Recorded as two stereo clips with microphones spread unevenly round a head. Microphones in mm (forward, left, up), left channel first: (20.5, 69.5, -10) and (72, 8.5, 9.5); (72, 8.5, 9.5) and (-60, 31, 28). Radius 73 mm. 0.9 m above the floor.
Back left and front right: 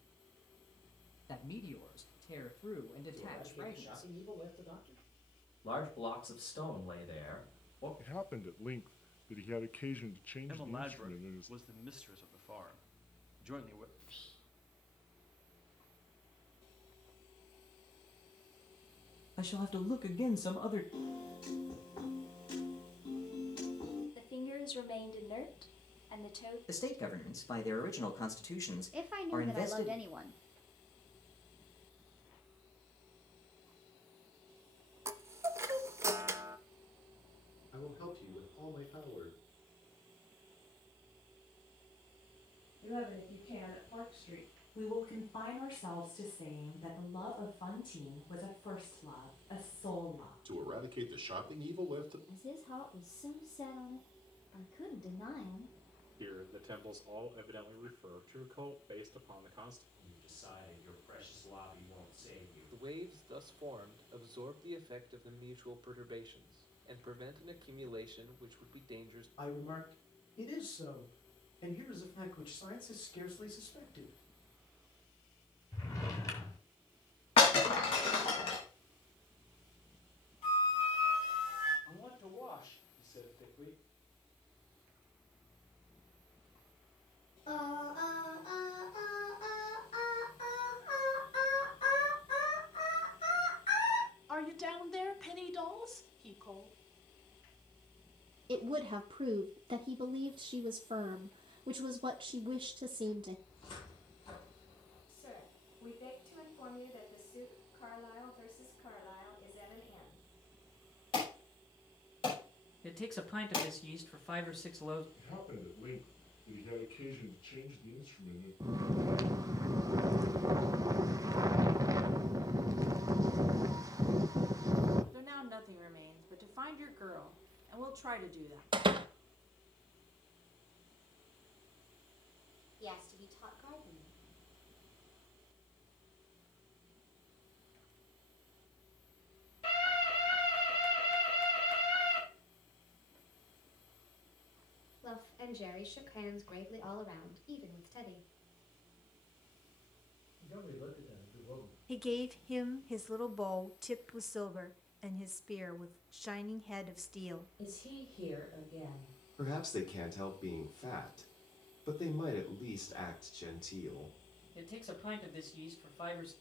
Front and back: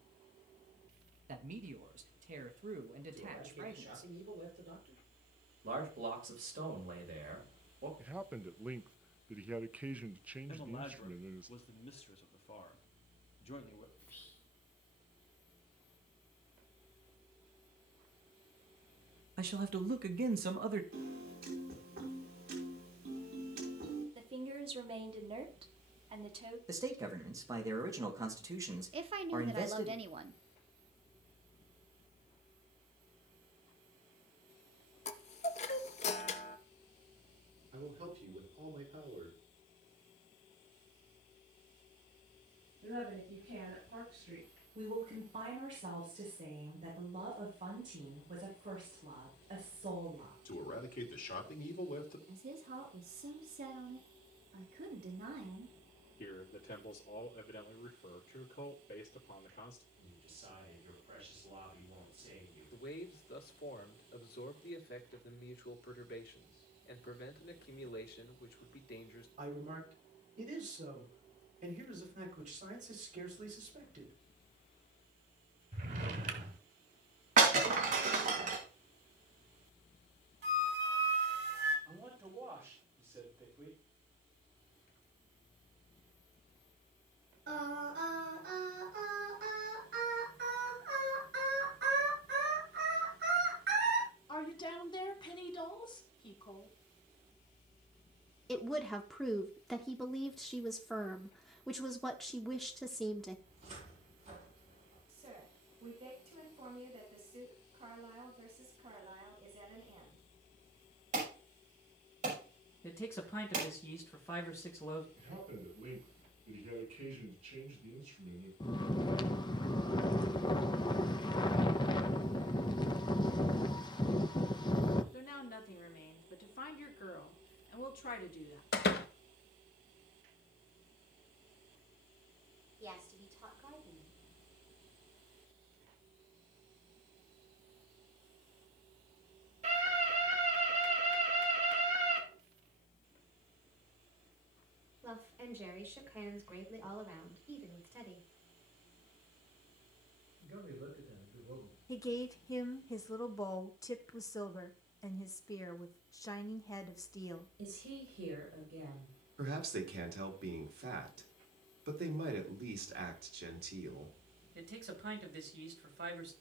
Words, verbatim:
that meteors tear through and detach fragments. Shocking evil left the doctor? Large blocks of stone lay there. Well, it happened at length that he had occasion to change Emma the instrument in his... was the mistress of the farm, jointly with... I shall have to look again some other... The fingers remained inert, and the toe... The state governments, by their original constitutions, if I knew are that invested... I loved anyone. I will help you with all my power. eleven if you can at Park Street. We will confine ourselves to saying that the love of Fantine was a first love, a soul love. To eradicate the shocking evil left... As his heart was so set on it, I couldn't deny him. Here, the temples all evidently refer to a cult based upon the Constitution. You decide your precious lobby won't save you. The waves thus formed absorb the effect of the mutual perturbations and prevent an accumulation which would be dangerous. I remarked, it is so. And here is a fact which science has scarcely suspected. I want to wash, he said thickly. Uh, uh, uh, uh, Are you down there, penny dolls? He called. It would have proved that he believed she was firm, which was what she wished to seem to. Sir, we beg to inform you that the suit Carlyle versus Carlyle is at an end. It takes a pint of this yeast for five or six loaves. It happened at length that he had occasion to change the instrument. So now nothing remains but to find your girl, and we'll try to do that. He has to be taught gardening. Fluff and Jerry shook hands gravely all around, even with Teddy. Look at that. He gave him his little bow tipped with silver and his spear with shining head of steel. Is he here again? Perhaps they can't help being fat, but they might at least act genteel. It takes a pint of this yeast for five or six.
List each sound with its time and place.
1.3 s a man speaking: 150° left, 1.3 m
3.1 s a man speaking: 175° left, 5.5 m
5.6 s a man speaking: 145° left, 3.5 m
8.0 s a man speaking: 85° left, 0.6 m
10.5 s a man speaking: 35° left, 1.4 m
14.0 s whispering: 60° left, 1.7 m
19.4 s a man speaking: 165° left, 1.0 m
20.9 s a piano: 160° left, 3 m
24.1 s a woman speaking: 120° left, 1.9 m
26.7 s a man speaking: 105° left, 1.9 m
28.9 s a woman speaking: 140° right, 0.8 m
35.0 s a chime: 50° right, 0.5 m
37.7 s a man speaking: 125° left, 4.5 m
42.8 s a woman speaking: 165° left, 7 m
44.8 s a woman speaking: 135° left, 5.5 m
50.5 s a man speaking: 25° right, 1.8 m
52.3 s a woman speaking: 165° left, 1.8 m
56.2 s a man speaking: 10° right, 1.8 m
59.9 s a man speaking: 120° left, 5.5 m
62.7 s a man speaking: 15° right, 1.8 m
69.4 s a man speaking: 135° left, 5.5 m
75.7 s a drawer: 160° right, 1.2 m
77.4 s breaking glass: 140° left, 3 m
80.4 s a flute: 170° left, 4 m
81.8 s a man speaking: 100° left, 4 m
87.5 s singing: 160° left, 6.5 m
94.3 s a woman speaking: 45° left, 2.5 m
98.5 s a woman speaking: 90° right, 0.7 m
103.5 s a cupboard door: 135° left, 6 m
105.1 s a woman speaking: 125° left, 4.5 m
111.1 s an alarm: 140° left, 6 m
112.8 s a man speaking: 55° left, 1.6 m
115.2 s a man speaking: 135° left, 6.5 m
118.6 s snoring: 5° right, 0.6 m
125.1 s a woman speaking: straight ahead, 1.9 m
128.7 s a door slam: 30° right, 0.7 m
132.8 s a woman speaking: 100° left, 4 m
139.6 s a scream: 135° left, 5 m
145.0 s a woman speaking: 95° left, 3.5 m
150.4 s a man speaking: 170° left, 3.5 m
151.9 s a woman speaking: 45° left, 1.1 m
157.6 s a woman speaking: 165° left, 3.5 m
159.4 s a man speaking: 170° left, 2.0 m
164.6 s a man speaking: 170° left, 3 m